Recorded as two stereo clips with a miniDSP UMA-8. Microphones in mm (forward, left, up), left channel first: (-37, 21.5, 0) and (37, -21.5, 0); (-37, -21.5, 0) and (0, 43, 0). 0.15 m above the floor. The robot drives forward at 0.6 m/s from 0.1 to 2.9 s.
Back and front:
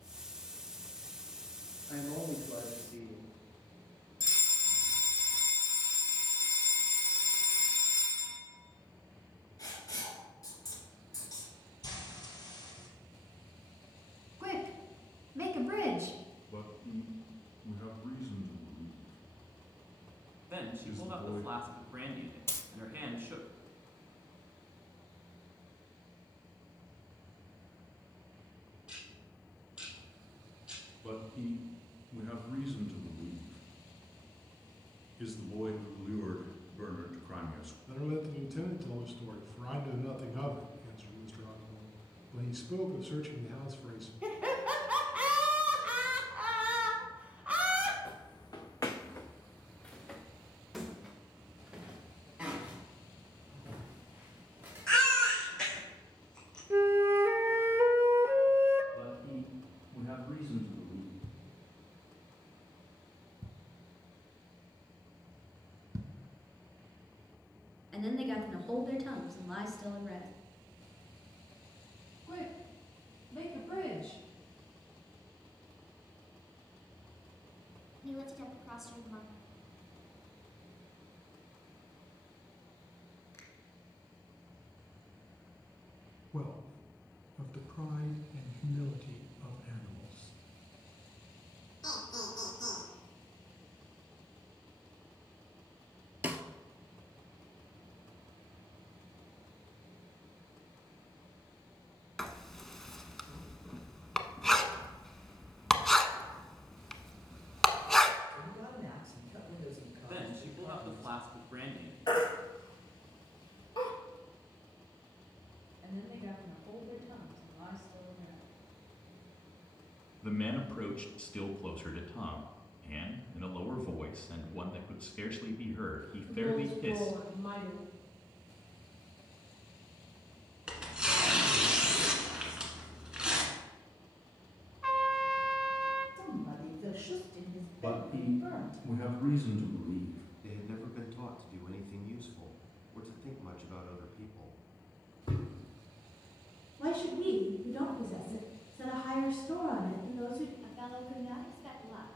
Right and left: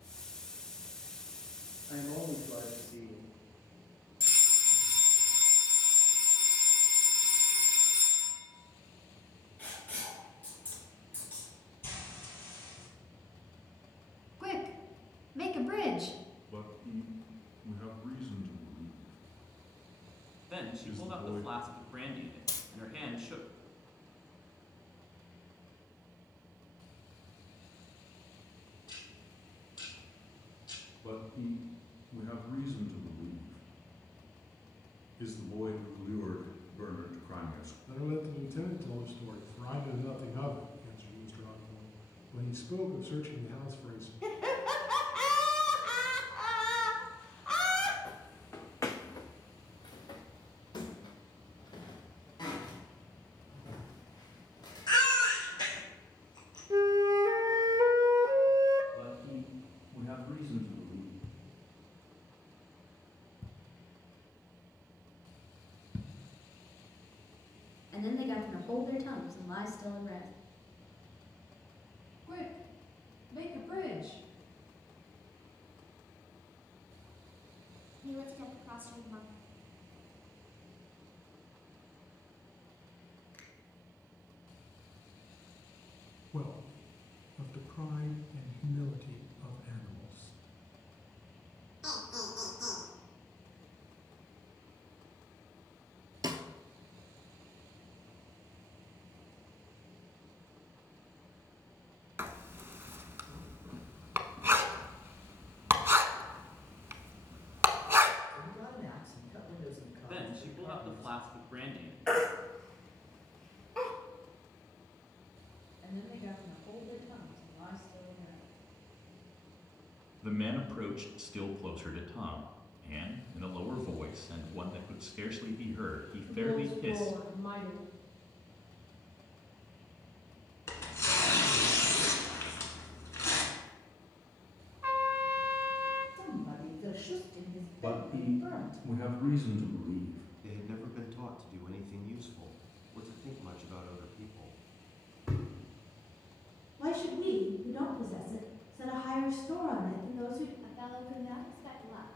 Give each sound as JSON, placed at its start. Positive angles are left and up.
{"t": 1.9, "sound": "a man speaking", "azimuth_deg": -140, "distance_m": 3.0}
{"t": 4.2, "sound": "a fire alarm", "azimuth_deg": 135, "distance_m": 3.0}
{"t": 9.6, "sound": "writing", "azimuth_deg": 180, "distance_m": 2.5}
{"t": 11.8, "sound": "frying", "azimuth_deg": 180, "distance_m": 2.5}
{"t": 14.4, "sound": "a woman speaking", "azimuth_deg": -20, "distance_m": 1.3}
{"t": 16.5, "sound": "a man speaking", "azimuth_deg": 165, "distance_m": 1.6}
{"t": 20.5, "sound": "a man speaking", "azimuth_deg": -15, "distance_m": 1.2}
{"t": 22.5, "sound": "a dropped coin", "azimuth_deg": -150, "distance_m": 0.7}
{"t": 28.9, "sound": "ticking", "azimuth_deg": -110, "distance_m": 3.0}
{"t": 31.0, "sound": "a man speaking", "azimuth_deg": -115, "distance_m": 2.0}
{"t": 37.9, "sound": "a man speaking", "azimuth_deg": -115, "distance_m": 1.7}
{"t": 44.2, "sound": "laughter", "azimuth_deg": -60, "distance_m": 1.3}
{"t": 48.0, "sound": "footsteps", "azimuth_deg": 170, "distance_m": 0.9}
{"t": 54.9, "sound": "a baby crying", "azimuth_deg": -130, "distance_m": 2.5}
{"t": 56.7, "sound": "a flute", "azimuth_deg": 30, "distance_m": 0.5}
{"t": 58.9, "sound": "a man speaking", "azimuth_deg": -160, "distance_m": 3.0}
{"t": 61.2, "sound": "a thud", "azimuth_deg": 0, "distance_m": 0.6}
{"t": 67.9, "sound": "a woman speaking", "azimuth_deg": -120, "distance_m": 1.9}
{"t": 72.3, "sound": "a woman speaking", "azimuth_deg": -135, "distance_m": 4.0}
{"t": 78.0, "sound": "a woman speaking", "azimuth_deg": 50, "distance_m": 1.2}
{"t": 83.3, "sound": "a finger snap", "azimuth_deg": -170, "distance_m": 1.4}
{"t": 86.3, "sound": "a man speaking", "azimuth_deg": -150, "distance_m": 1.2}
{"t": 91.8, "sound": "laughter", "azimuth_deg": 140, "distance_m": 2.5}
{"t": 96.2, "sound": "a snare drum", "azimuth_deg": 40, "distance_m": 0.7}
{"t": 102.2, "sound": "writing", "azimuth_deg": 65, "distance_m": 0.6}
{"t": 108.3, "sound": "a man speaking", "azimuth_deg": -70, "distance_m": 2.5}
{"t": 110.1, "sound": "a man speaking", "azimuth_deg": 5, "distance_m": 1.2}
{"t": 112.1, "sound": "a baby crying", "azimuth_deg": 160, "distance_m": 1.7}
{"t": 115.8, "sound": "a woman speaking", "azimuth_deg": -80, "distance_m": 3.0}
{"t": 120.2, "sound": "a man speaking", "azimuth_deg": 115, "distance_m": 1.0}
{"t": 126.3, "sound": "a woman speaking", "azimuth_deg": -105, "distance_m": 4.0}
{"t": 130.7, "sound": "tearing paper", "azimuth_deg": -105, "distance_m": 1.3}
{"t": 134.8, "sound": "a trumpet", "azimuth_deg": 50, "distance_m": 0.6}
{"t": 136.2, "sound": "a woman speaking", "azimuth_deg": -85, "distance_m": 3.0}
{"t": 137.8, "sound": "a man speaking", "azimuth_deg": -155, "distance_m": 2.5}
{"t": 140.4, "sound": "a man speaking", "azimuth_deg": 110, "distance_m": 1.3}
{"t": 145.3, "sound": "a thud", "azimuth_deg": 155, "distance_m": 2.5}
{"t": 146.8, "sound": "a woman speaking", "azimuth_deg": -145, "distance_m": 2.5}
{"t": 150.6, "sound": "a woman speaking", "azimuth_deg": -115, "distance_m": 4.0}